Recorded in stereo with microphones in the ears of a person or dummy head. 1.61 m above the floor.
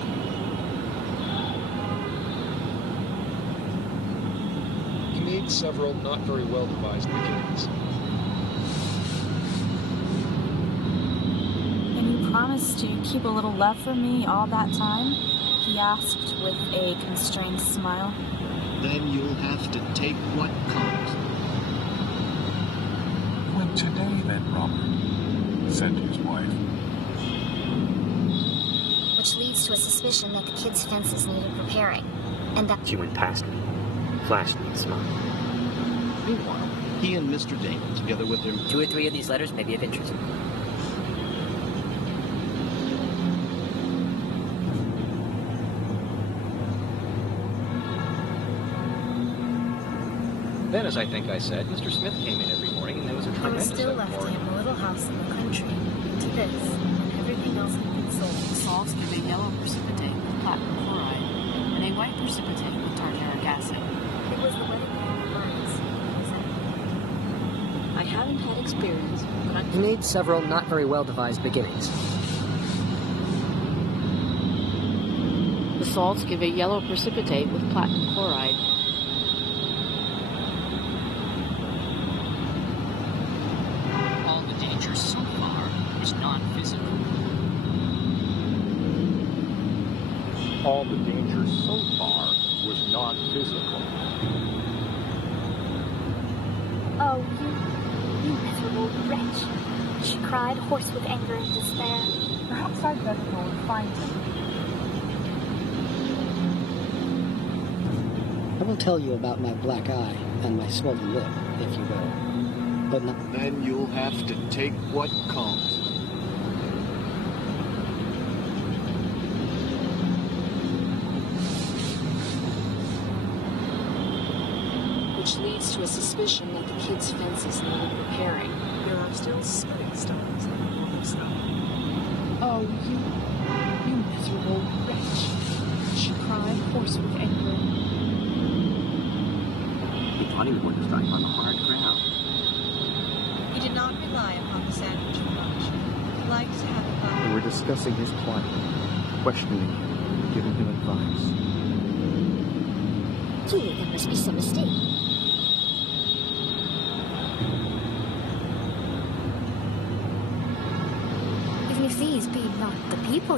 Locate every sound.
5.1 s a man speaking: 35° left (ahead or behind)
12.0 s a woman speaking: 30° left (ahead or behind)
18.7 s a man speaking: 30° left (ahead or behind)
23.5 s a man speaking: 30° left (ahead or behind)
29.2 s a woman speaking: 75° right (ahead or behind)
32.9 s a man speaking: 15° right (ahead or behind)
36.2 s a man speaking: 40° left (ahead or behind)
38.7 s a man speaking: 50° left (ahead or behind)
50.7 s a man speaking: 5° left (ahead or behind)
53.4 s a woman speaking: 50° left (ahead or behind)
58.5 s a woman speaking: 50° left (ahead or behind)
64.3 s a woman speaking: 70° left (ahead or behind)
68.0 s a woman speaking: 65° left (ahead or behind)
69.7 s a man speaking: 20° right (ahead or behind)
75.8 s a woman speaking: 5° left (ahead or behind)
84.2 s a man speaking: 65° left (ahead or behind)
90.6 s a man speaking: 20° left (ahead or behind)
97.0 s a woman speaking: 10° left (ahead or behind)
102.5 s a woman speaking: 15° left (ahead or behind)
108.6 s a man speaking: 30° left (ahead or behind)
113.2 s a man speaking: 10° left (ahead or behind)
125.2 s a woman speaking: 40° left (ahead or behind)
128.8 s a woman speaking: 85° left
132.4 s a woman speaking: 35° left (ahead or behind)
140.2 s a man speaking: 85° left
143.5 s a woman speaking: 55° left (ahead or behind)
147.2 s a man speaking: 15° left (ahead or behind)
153.5 s a woman speaking: 30° right (ahead or behind)
161.7 s a woman speaking: 50° left (ahead or behind)